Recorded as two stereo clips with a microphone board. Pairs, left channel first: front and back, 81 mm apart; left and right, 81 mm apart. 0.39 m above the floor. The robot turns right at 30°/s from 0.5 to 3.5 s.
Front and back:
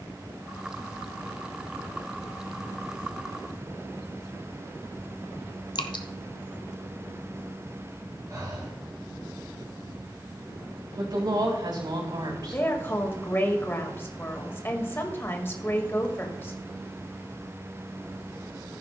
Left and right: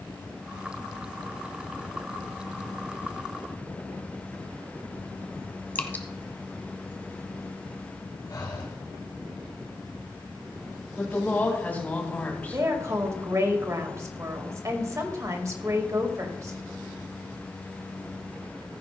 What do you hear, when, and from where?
5.8 s dripping: 20° left, 1.0 m
8.3 s breathing: 135° left, 2.5 m
10.9 s a woman speaking: 160° left, 3 m
12.5 s a woman speaking: 55° right, 1.9 m